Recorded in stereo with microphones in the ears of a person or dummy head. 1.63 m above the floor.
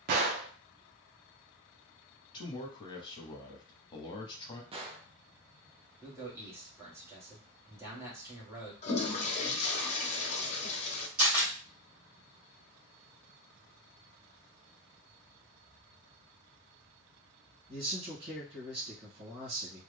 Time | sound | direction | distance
0.1 | a gunshot | 40° right (ahead or behind) | 0.6 m
2.3 | a man speaking | 25° left (ahead or behind) | 0.8 m
4.7 | a gunshot | 25° right (ahead or behind) | 0.5 m
6.0 | a man speaking | 15° right (ahead or behind) | 1.3 m
8.8 | a toilet flushing | 40° left (ahead or behind) | 0.7 m
11.2 | a camera shutter | centre (ahead or behind) | 1.9 m
17.7 | a man speaking | 55° right (ahead or behind) | 1.7 m